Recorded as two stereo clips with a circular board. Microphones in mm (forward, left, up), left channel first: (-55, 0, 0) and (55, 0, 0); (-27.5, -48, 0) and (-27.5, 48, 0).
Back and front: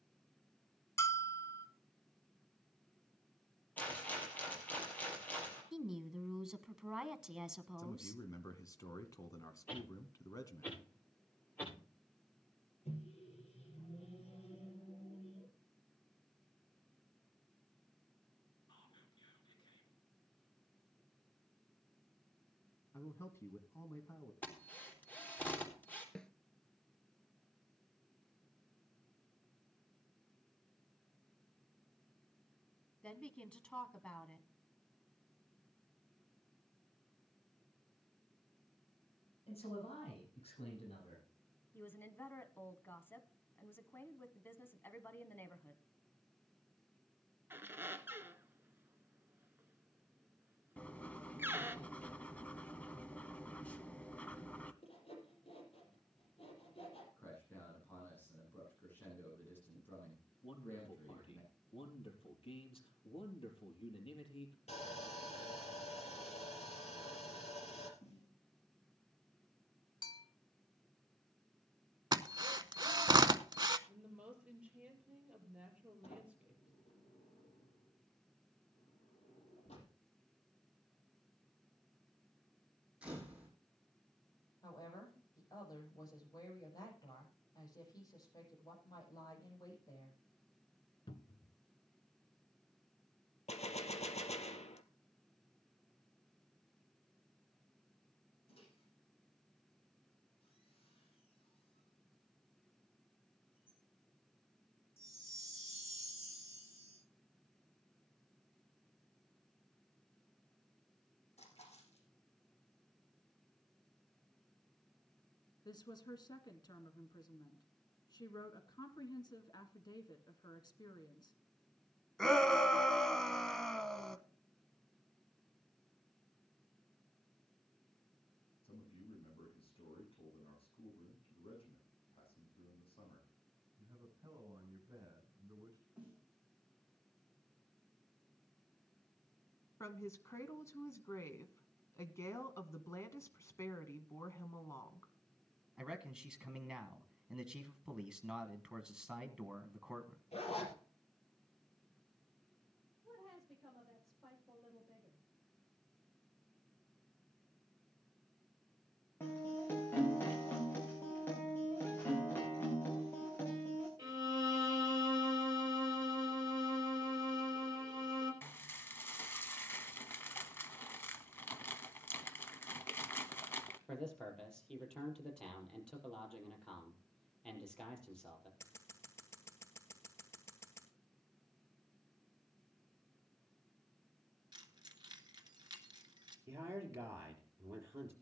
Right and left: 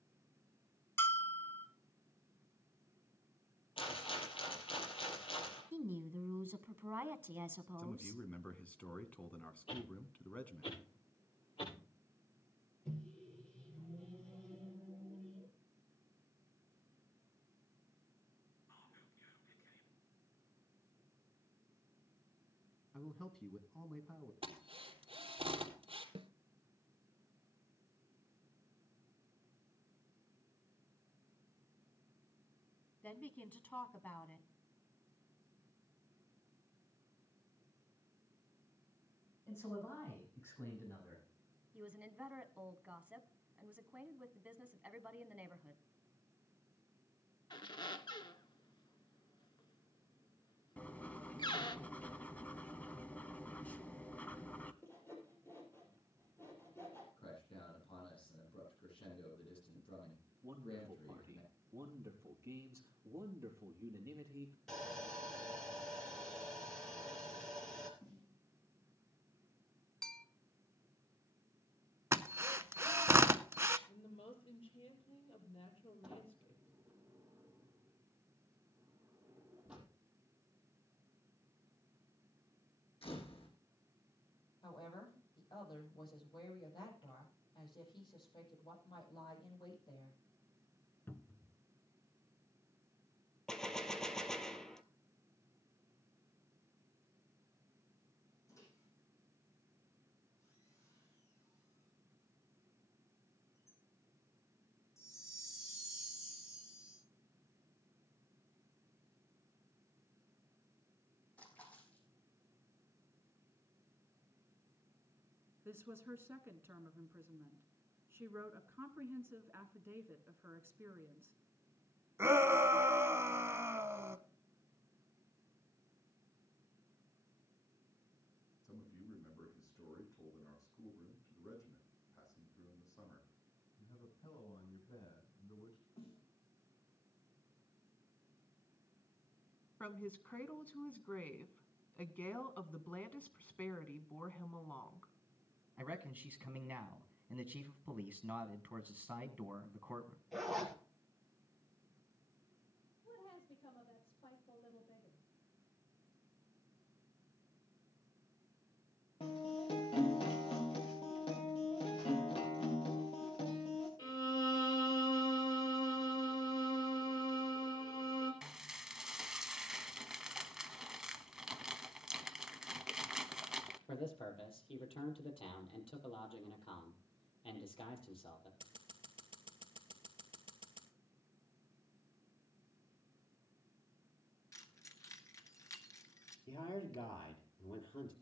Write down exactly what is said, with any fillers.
He knew the rules of propriety, I suppose. Some of you remember his story told in our schoolroom to the regiment. I will help you with all my powers. Then begin to talk about it. And so have I, exclaimed another. He was an inveterate old gossip, and was acquainted with the business of everybody in the neighborhood. Crashed down upon us an abrupt crescendo of the distant drumming. Wonderful party, wonderful games, wonderful unanimity. In the most enchanting of natural landscapes. However, the other was as wary of that dark as if he suspected what might lie in wait there. This was her second term of imprisonment. She wrote a comprehensive affidavit of her experience. Some of you remember his story told in our schoolroom to the regiment, passing through in the summer. You have a pillow on your bed, under which... From his cradle to his grave, a gale of the blandest prosperity bore him along. I reckon she's coming now, and the chief of police nodded towards the side door of the courtroom. What has become of that spiteful little beggar? For this purpose, he returned to the town and took a lodging in a khan, and disguised himself as... He hired a guide and went hunting.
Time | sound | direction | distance
1.0 | a bell | 140° right | 0.6 m
3.8 | a rattle | 105° right | 5.5 m
5.7 | a woman speaking | 75° left | 1.1 m
7.8 | a man speaking | 155° right | 1.3 m
9.7 | a whoosh | 105° right | 9 m
12.8 | a microwave | 175° right | 4.5 m
18.7 | whispering | 145° right | 2.5 m
22.9 | a man speaking | 165° right | 1.3 m
24.4 | a drill | 105° left | 3.5 m
26.1 | a snare drum | 100° left | 0.6 m
33.0 | a woman speaking | 120° right | 1.1 m
39.5 | a man speaking | 155° right | 8 m
41.7 | a woman speaking | 140° left | 1.0 m
47.5 | a squeak | 65° right | 0.7 m
50.8 | writing | 130° right | 0.8 m
54.8 | sawing | 155° right | 4.5 m
57.2 | a man speaking | 105° right | 8.5 m
60.4 | a man speaking | 150° left | 3.5 m
64.7 | sawing | 175° right | 4.5 m
68.0 | a snare drum | 170° right | 8.5 m
70.0 | a bell | 175° right | 1.1 m
72.1 | a drill | 40° left | 0.6 m
73.9 | a woman speaking | 80° right | 4.5 m
76.0 | a sliding door | 170° left | 4.5 m
83.0 | a camera shutter | 80° right | 5.5 m
84.6 | a woman speaking | 125° right | 6.5 m
91.1 | a cupboard door | 155° right | 0.7 m
93.5 | a gunshot | 175° right | 1.0 m
98.5 | a microwave | 145° right | 7 m
105.0 | a chime | 150° right | 9 m
111.4 | a splash | 165° right | 3.5 m
115.7 | a woman speaking | 145° left | 1.9 m
122.2 | a shout | 100° left | 1.2 m
128.6 | a man speaking | 145° right | 9.5 m
133.8 | a man speaking | 55° right | 6 m
136.0 | a snare drum | 80° right | 4 m
139.8 | a woman speaking | 145° right | 1.3 m
145.8 | a man speaking | 70° left | 1.1 m
150.3 | a zipper | straight behind | 4 m
153.0 | a woman speaking | 95° right | 6.5 m
159.2 | a guitar | 110° right | 5 m
164.0 | a violin | 55° right | 4 m
168.4 | dishes clattering | 165° left | 0.8 m
173.9 | a man speaking | 95° right | 4.5 m
178.6 | scissors | 115° left | 2 m
184.5 | keys jangling | 40° right | 1.5 m
186.5 | a man speaking | 65° right | 4 m